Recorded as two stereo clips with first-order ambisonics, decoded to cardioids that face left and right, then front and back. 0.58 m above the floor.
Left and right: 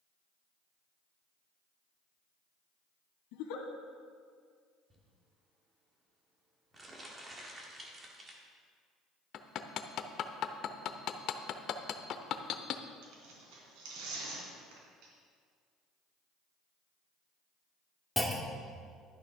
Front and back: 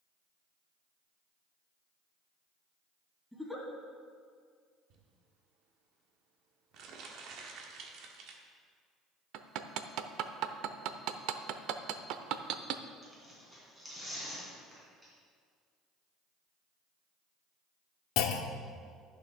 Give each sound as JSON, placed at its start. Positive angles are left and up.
{"t": 3.3, "sound": "a giggle", "azimuth_deg": 90, "distance_m": 1.2}
{"t": 4.9, "sound": "crumpling", "azimuth_deg": -160, "distance_m": 1.4}
{"t": 9.3, "sound": "hammering", "azimuth_deg": 145, "distance_m": 0.6}
{"t": 13.0, "sound": "tearing paper", "azimuth_deg": -100, "distance_m": 3.0}
{"t": 18.2, "sound": "a clunk", "azimuth_deg": 0, "distance_m": 0.8}